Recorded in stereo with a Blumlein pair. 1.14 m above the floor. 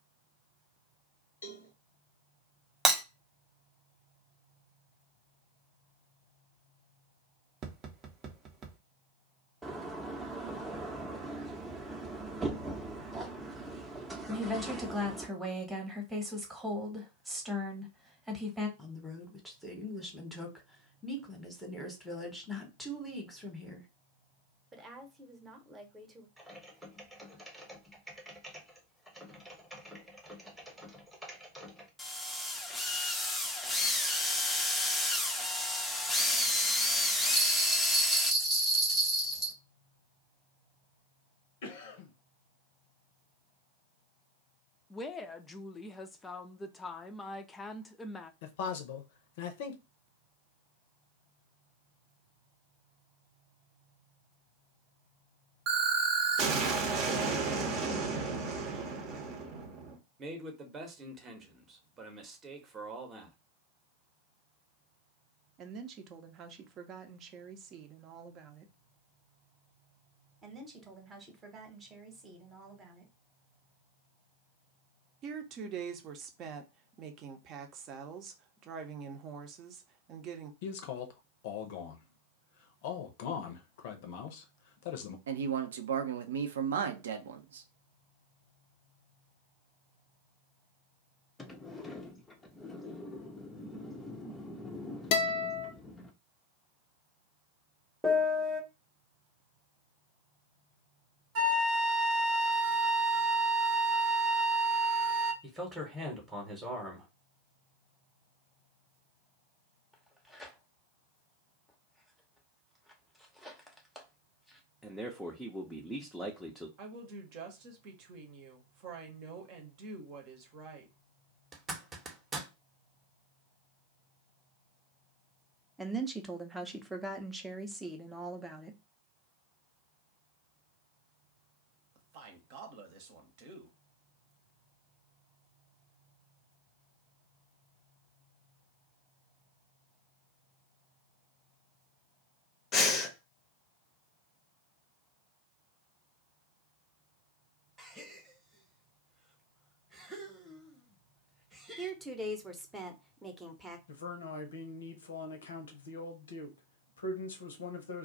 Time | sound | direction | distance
1.4 | a cowbell | 65° left | 0.8 m
2.9 | breaking glass | 15° right | 1.1 m
7.6 | tapping | 25° right | 0.7 m
9.6 | a door slam | 10° right | 0.7 m
14.3 | a woman speaking | 5° right | 1.1 m
18.8 | a woman speaking | 5° left | 1.1 m
24.7 | a woman speaking | 15° right | 0.9 m
26.4 | typing on a keyboard | 5° right | 1.0 m
32.0 | a drill | 10° left | 0.6 m
37.3 | a bell | 10° right | 1.1 m
41.6 | a cough | 55° left | 0.7 m
44.9 | a woman speaking | 15° left | 0.5 m
48.4 | a man speaking | 50° left | 0.7 m
55.7 | an explosion | 35° right | 0.8 m
60.2 | a man speaking | 20° right | 0.9 m
65.6 | a woman speaking | 30° right | 0.7 m
70.4 | a woman speaking | 20° right | 1.1 m
75.2 | a woman speaking | 35° right | 0.7 m
80.6 | a man speaking | 50° left | 0.7 m
85.3 | a man speaking | 65° right | 0.6 m
91.4 | a sliding door | 10° left | 0.6 m
95.1 | a guitar | 45° left | 0.6 m
98.0 | a piano | 5° right | 0.9 m
101.3 | a flute | 40° right | 0.7 m
105.4 | a man speaking | straight ahead | 1.0 m
109.9 | tearing paper | 5° left | 0.8 m
114.8 | a man speaking | straight ahead | 0.6 m
116.8 | a woman speaking | 45° right | 0.9 m
121.5 | a zipper | 15° right | 0.9 m
125.8 | a woman speaking | 5° right | 0.6 m
131.9 | a man speaking | 45° right | 0.9 m
142.7 | breathing | 25° left | 0.7 m
147.8 | a gasp | 5° right | 1.1 m
151.8 | a woman speaking | 5° right | 0.8 m
153.9 | a man speaking | 70° left | 0.8 m